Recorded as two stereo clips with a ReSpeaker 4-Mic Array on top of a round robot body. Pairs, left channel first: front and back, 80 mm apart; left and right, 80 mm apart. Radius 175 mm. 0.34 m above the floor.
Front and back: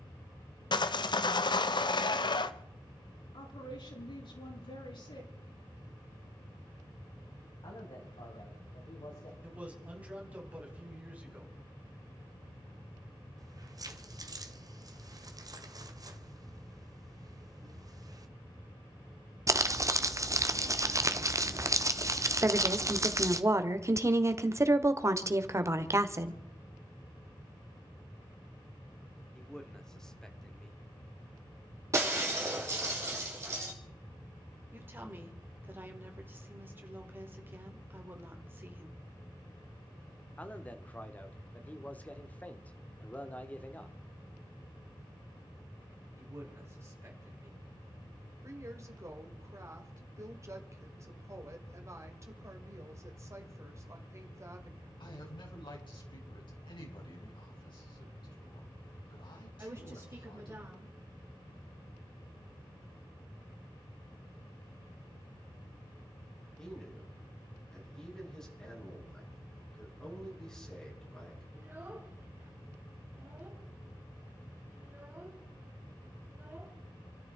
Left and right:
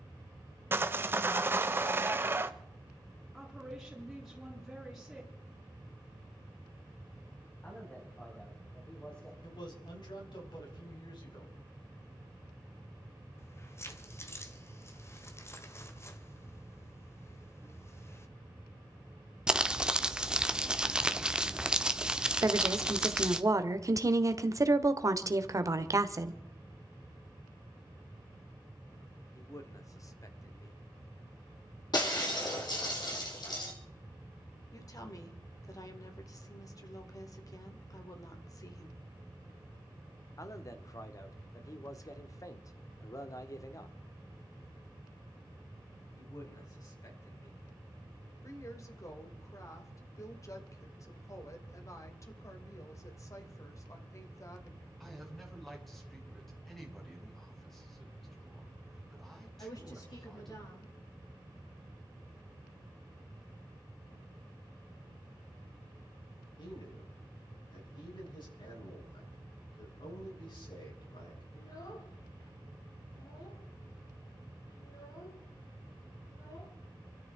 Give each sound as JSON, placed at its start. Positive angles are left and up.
{"t": 0.7, "sound": "sawing", "azimuth_deg": -30, "distance_m": 0.7}
{"t": 3.3, "sound": "a woman speaking", "azimuth_deg": -5, "distance_m": 8.0}
{"t": 7.6, "sound": "a man speaking", "azimuth_deg": 20, "distance_m": 5.0}
{"t": 9.4, "sound": "a man speaking", "azimuth_deg": 110, "distance_m": 4.0}
{"t": 13.4, "sound": "keys jangling", "azimuth_deg": 145, "distance_m": 1.6}
{"t": 19.5, "sound": "crumpling", "azimuth_deg": -165, "distance_m": 1.2}
{"t": 22.4, "sound": "a woman speaking", "azimuth_deg": -130, "distance_m": 1.5}
{"t": 29.4, "sound": "a man speaking", "azimuth_deg": 80, "distance_m": 1.9}
{"t": 31.9, "sound": "breaking glass", "azimuth_deg": 125, "distance_m": 4.0}
{"t": 34.7, "sound": "a woman speaking", "azimuth_deg": 120, "distance_m": 2.5}
{"t": 40.4, "sound": "a man speaking", "azimuth_deg": 65, "distance_m": 1.7}
{"t": 46.2, "sound": "a man speaking", "azimuth_deg": 125, "distance_m": 5.0}
{"t": 48.4, "sound": "a woman speaking", "azimuth_deg": 130, "distance_m": 2.5}
{"t": 55.0, "sound": "a man speaking", "azimuth_deg": 0, "distance_m": 5.0}
{"t": 59.6, "sound": "a woman speaking", "azimuth_deg": 125, "distance_m": 6.5}
{"t": 66.6, "sound": "a man speaking", "azimuth_deg": 85, "distance_m": 8.0}
{"t": 71.5, "sound": "a child speaking", "azimuth_deg": 115, "distance_m": 9.0}